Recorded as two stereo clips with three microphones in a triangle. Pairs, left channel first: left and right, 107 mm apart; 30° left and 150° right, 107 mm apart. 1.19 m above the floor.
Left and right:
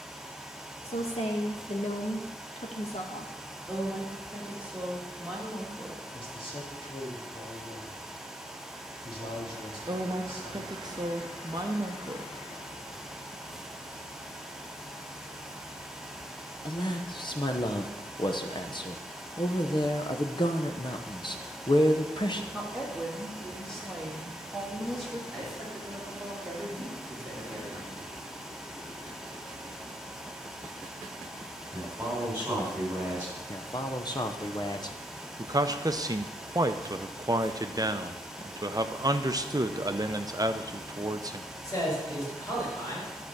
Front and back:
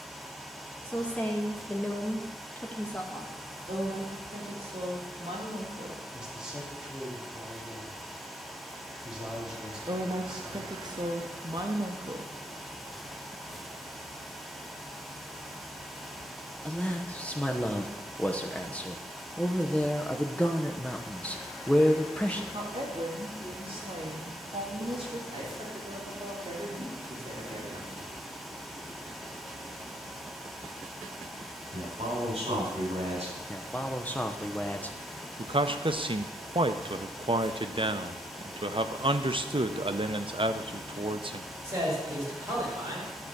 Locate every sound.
0.8 s a woman speaking: 105° left, 1.2 m
3.7 s a woman speaking: 170° right, 2.5 m
6.1 s a man speaking: 125° left, 2 m
9.9 s a woman speaking: 125° right, 0.7 m
16.6 s a man speaking: 105° left, 0.8 m
22.5 s a woman speaking: 175° left, 2 m
25.3 s a man speaking: 175° left, 3 m
31.7 s a man speaking: 165° right, 4 m
33.5 s a man speaking: 95° left, 0.7 m
35.4 s a man speaking: 140° right, 0.6 m
41.6 s a man speaking: 150° left, 4.5 m